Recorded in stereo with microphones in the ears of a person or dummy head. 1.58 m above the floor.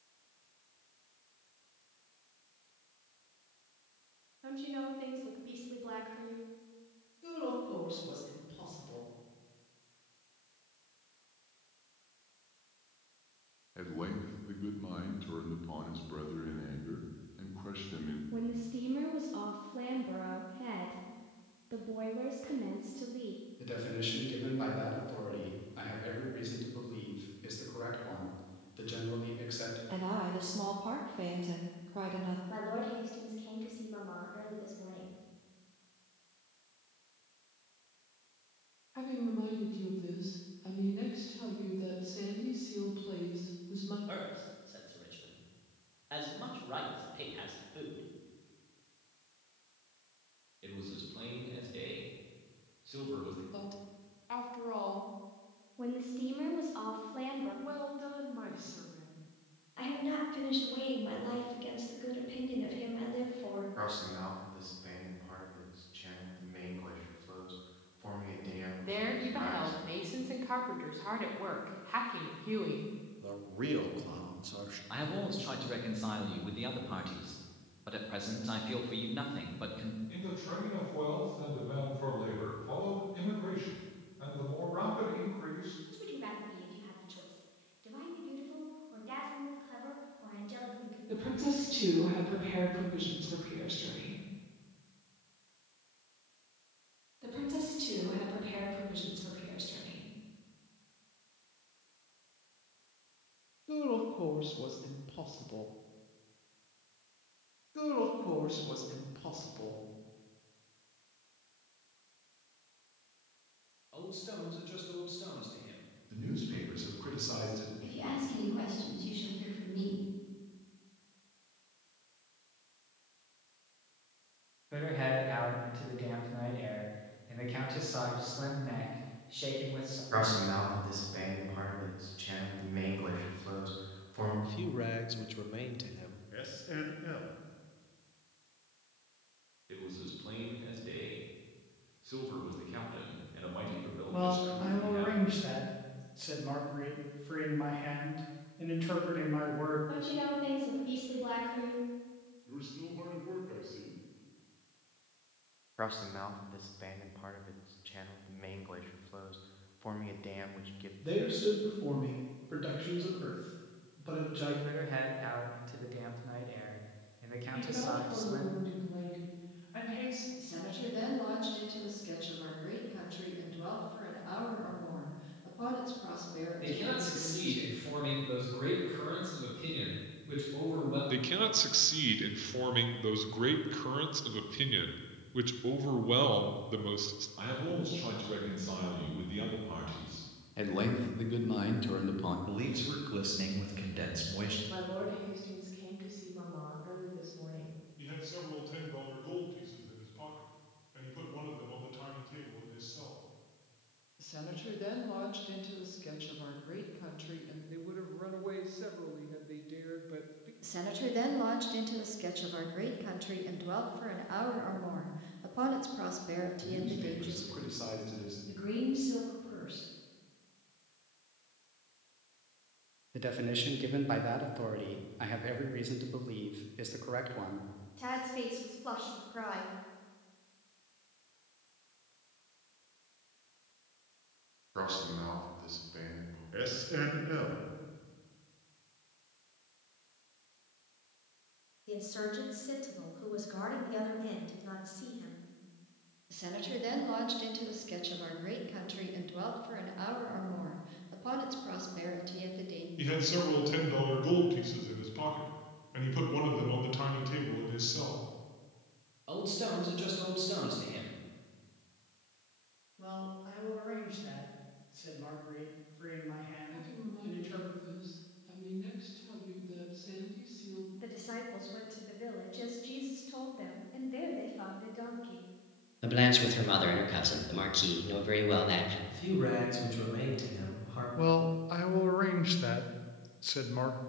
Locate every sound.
4.4 s a woman speaking: 65° right (ahead or behind), 0.8 m
7.2 s a woman speaking: 40° left (ahead or behind), 3.5 m
13.8 s a man speaking: 10° left (ahead or behind), 0.9 m
18.3 s a woman speaking: 35° right (ahead or behind), 0.5 m
23.6 s a man speaking: 30° left (ahead or behind), 2 m
29.9 s a woman speaking: 35° right (ahead or behind), 0.6 m
32.5 s a woman speaking: 25° left (ahead or behind), 3 m
39.0 s a woman speaking: 15° left (ahead or behind), 1.4 m
44.1 s a man speaking: 10° right (ahead or behind), 1.6 m
50.6 s a man speaking: 35° right (ahead or behind), 2.5 m
53.5 s a woman speaking: 60° left (ahead or behind), 1.1 m
55.8 s a woman speaking: 5° right (ahead or behind), 1.1 m
57.6 s a woman speaking: 10° right (ahead or behind), 1.2 m
59.8 s a woman speaking: 35° left (ahead or behind), 2 m
63.8 s a man speaking: 20° right (ahead or behind), 3 m
68.8 s a woman speaking: 10° right (ahead or behind), 0.9 m
73.2 s a man speaking: 70° right (ahead or behind), 0.7 m
74.9 s a man speaking: 5° right (ahead or behind), 0.9 m
80.1 s a man speaking: 80° left, 2.5 m
85.8 s a woman speaking: 60° right (ahead or behind), 1.7 m
91.1 s a woman speaking: 40° right (ahead or behind), 1.9 m
97.2 s a woman speaking: 25° right (ahead or behind), 3 m
103.7 s a woman speaking: 35° left (ahead or behind), 0.5 m
107.8 s a woman speaking: 55° left (ahead or behind), 1.1 m
113.9 s a man speaking: 10° left (ahead or behind), 2.0 m
116.1 s a man speaking: 80° right, 1.7 m
117.8 s a woman speaking: 75° left (ahead or behind), 3 m
124.7 s a man speaking: centre (ahead or behind), 2 m
130.1 s a man speaking: 65° right (ahead or behind), 1.8 m
134.4 s a man speaking: 35° left (ahead or behind), 0.5 m
136.3 s a man speaking: 45° left (ahead or behind), 0.8 m
139.7 s a man speaking: 65° right (ahead or behind), 1.5 m
144.1 s a man speaking: 5° left (ahead or behind), 1.7 m
149.9 s a woman speaking: 45° left (ahead or behind), 1.4 m
152.5 s a man speaking: 10° right (ahead or behind), 2.5 m
155.8 s a man speaking: 10° left (ahead or behind), 0.5 m
161.0 s a man speaking: 5° right (ahead or behind), 1.2 m
164.6 s a man speaking: 75° right (ahead or behind), 0.9 m
167.5 s a woman speaking: 80° left, 3.5 m
170.4 s a woman speaking: 65° left (ahead or behind), 3.5 m
176.6 s a man speaking: 40° right (ahead or behind), 2 m
181.1 s a man speaking: 45° right (ahead or behind), 0.6 m
187.4 s a man speaking: 40° right (ahead or behind), 1.1 m
190.6 s a man speaking: 30° left (ahead or behind), 0.8 m
192.5 s a man speaking: 40° right (ahead or behind), 0.9 m
194.7 s a woman speaking: 15° right (ahead or behind), 2 m
198.0 s a man speaking: 25° left (ahead or behind), 3 m
204.2 s a woman speaking: 45° left (ahead or behind), 0.8 m
207.7 s a woman speaking: 55° right (ahead or behind), 0.7 m
210.6 s a woman speaking: 55° right (ahead or behind), 0.7 m
216.6 s a man speaking: 5° right (ahead or behind), 1.4 m
218.5 s a woman speaking: 65° left (ahead or behind), 2.5 m
223.1 s a man speaking: 35° right (ahead or behind), 0.6 m
228.0 s a woman speaking: 10° left (ahead or behind), 1.1 m
234.8 s a man speaking: 70° right (ahead or behind), 1.3 m
236.5 s a man speaking: 65° right (ahead or behind), 1.0 m
241.9 s a woman speaking: 75° left (ahead or behind), 1.3 m
246.3 s a woman speaking: 55° right (ahead or behind), 0.9 m
253.0 s a man speaking: 55° left (ahead or behind), 1.4 m
259.3 s a man speaking: 40° right (ahead or behind), 1.7 m
263.0 s a man speaking: 75° left (ahead or behind), 3 m
266.7 s a woman speaking: 5° left (ahead or behind), 1.7 m
271.0 s a woman speaking: 35° left (ahead or behind), 1.1 m
276.0 s a man speaking: 35° left (ahead or behind), 1.0 m
279.1 s a man speaking: 80° left, 1.6 m
281.2 s a man speaking: 55° left (ahead or behind), 0.6 m